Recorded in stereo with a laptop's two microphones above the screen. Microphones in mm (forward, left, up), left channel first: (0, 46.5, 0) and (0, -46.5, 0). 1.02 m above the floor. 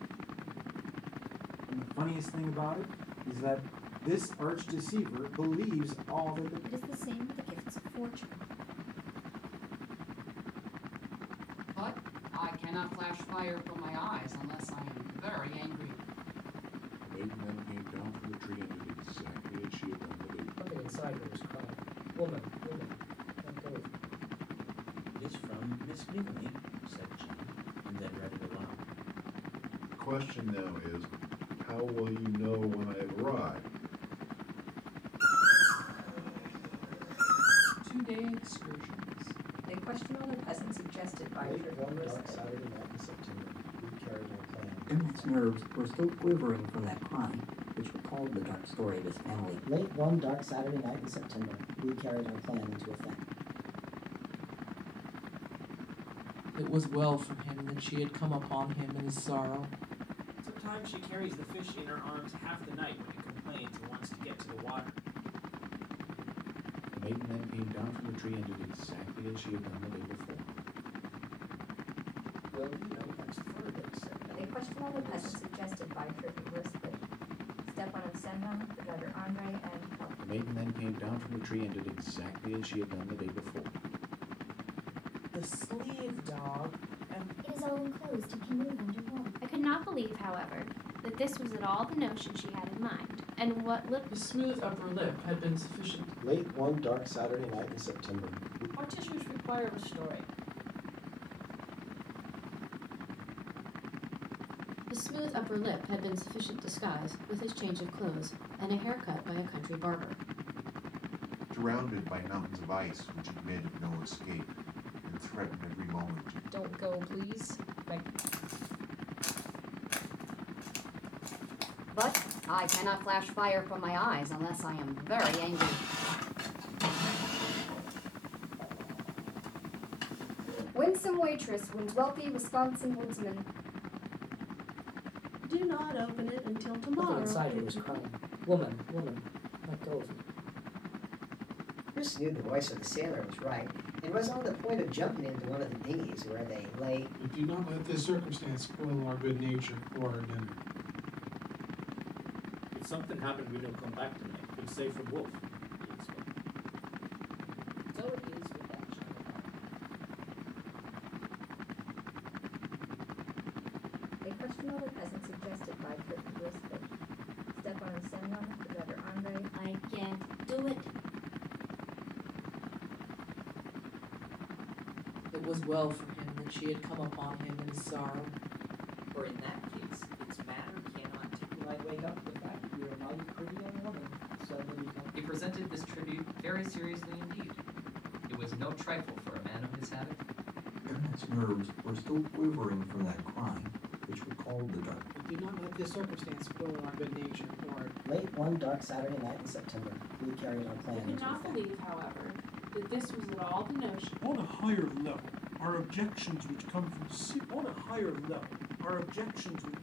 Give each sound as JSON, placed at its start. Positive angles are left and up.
{"t": 1.7, "sound": "a man speaking", "side_deg": 40, "distance_m": 1.5}
{"t": 6.7, "sound": "a woman speaking", "side_deg": 40, "distance_m": 1.3}
{"t": 11.7, "sound": "a woman speaking", "side_deg": 0, "distance_m": 2.5}
{"t": 17.1, "sound": "a man speaking", "side_deg": 25, "distance_m": 0.6}
{"t": 20.6, "sound": "a man speaking", "side_deg": 5, "distance_m": 2.5}
{"t": 25.1, "sound": "a man speaking", "side_deg": 40, "distance_m": 2.0}
{"t": 29.9, "sound": "a man speaking", "side_deg": -10, "distance_m": 1.6}
{"t": 35.2, "sound": "a bird", "side_deg": -30, "distance_m": 0.5}
{"t": 37.8, "sound": "a woman speaking", "side_deg": 5, "distance_m": 2.5}
{"t": 39.7, "sound": "a woman speaking", "side_deg": -10, "distance_m": 1.8}
{"t": 41.4, "sound": "a man speaking", "side_deg": 10, "distance_m": 2.0}
{"t": 44.9, "sound": "a man speaking", "side_deg": -25, "distance_m": 1.0}
{"t": 49.7, "sound": "a man speaking", "side_deg": -45, "distance_m": 0.5}
{"t": 56.6, "sound": "a woman speaking", "side_deg": -65, "distance_m": 0.6}
{"t": 60.4, "sound": "a man speaking", "side_deg": -25, "distance_m": 1.5}
{"t": 66.9, "sound": "a man speaking", "side_deg": -20, "distance_m": 1.0}
{"t": 72.5, "sound": "a man speaking", "side_deg": 35, "distance_m": 2.5}
{"t": 74.4, "sound": "a woman speaking", "side_deg": 10, "distance_m": 2.5}
{"t": 80.2, "sound": "a man speaking", "side_deg": 5, "distance_m": 0.6}
{"t": 85.3, "sound": "a woman speaking", "side_deg": 10, "distance_m": 2.5}
{"t": 87.4, "sound": "a woman speaking", "side_deg": 10, "distance_m": 2.5}
{"t": 89.4, "sound": "a woman speaking", "side_deg": -5, "distance_m": 0.6}
{"t": 94.1, "sound": "a woman speaking", "side_deg": -35, "distance_m": 1.2}
{"t": 96.2, "sound": "a man speaking", "side_deg": -15, "distance_m": 1.3}
{"t": 98.8, "sound": "a woman speaking", "side_deg": -40, "distance_m": 1.1}
{"t": 104.9, "sound": "a woman speaking", "side_deg": -50, "distance_m": 0.6}
{"t": 111.5, "sound": "a man speaking", "side_deg": -45, "distance_m": 0.9}
{"t": 116.5, "sound": "a woman speaking", "side_deg": -35, "distance_m": 0.6}
{"t": 118.2, "sound": "a crack", "side_deg": 20, "distance_m": 0.9}
{"t": 121.9, "sound": "a woman speaking", "side_deg": 20, "distance_m": 0.8}
{"t": 125.2, "sound": "a drawer", "side_deg": 35, "distance_m": 1.2}
{"t": 130.7, "sound": "a woman speaking", "side_deg": 10, "distance_m": 0.9}
{"t": 135.4, "sound": "a woman speaking", "side_deg": -25, "distance_m": 0.9}
{"t": 137.0, "sound": "a man speaking", "side_deg": -65, "distance_m": 0.7}
{"t": 141.9, "sound": "a man speaking", "side_deg": 10, "distance_m": 1.8}
{"t": 147.2, "sound": "a man speaking", "side_deg": -5, "distance_m": 1.9}
{"t": 152.7, "sound": "a man speaking", "side_deg": 35, "distance_m": 1.7}
{"t": 157.9, "sound": "a man speaking", "side_deg": -75, "distance_m": 0.8}
{"t": 164.2, "sound": "a woman speaking", "side_deg": 35, "distance_m": 1.9}
{"t": 169.5, "sound": "a woman speaking", "side_deg": -5, "distance_m": 1.6}
{"t": 175.3, "sound": "a woman speaking", "side_deg": -20, "distance_m": 1.6}
{"t": 179.1, "sound": "a man speaking", "side_deg": -75, "distance_m": 0.9}
{"t": 181.6, "sound": "a man speaking", "side_deg": 0, "distance_m": 1.1}
{"t": 185.2, "sound": "a man speaking", "side_deg": 0, "distance_m": 2.5}
{"t": 190.9, "sound": "a man speaking", "side_deg": 20, "distance_m": 1.9}
{"t": 195.1, "sound": "a man speaking", "side_deg": -10, "distance_m": 1.2}
{"t": 198.1, "sound": "a man speaking", "side_deg": -15, "distance_m": 0.7}
{"t": 200.9, "sound": "a woman speaking", "side_deg": -60, "distance_m": 1.2}
{"t": 204.2, "sound": "a man speaking", "side_deg": 80, "distance_m": 0.6}
{"t": 207.5, "sound": "a man speaking", "side_deg": 30, "distance_m": 0.6}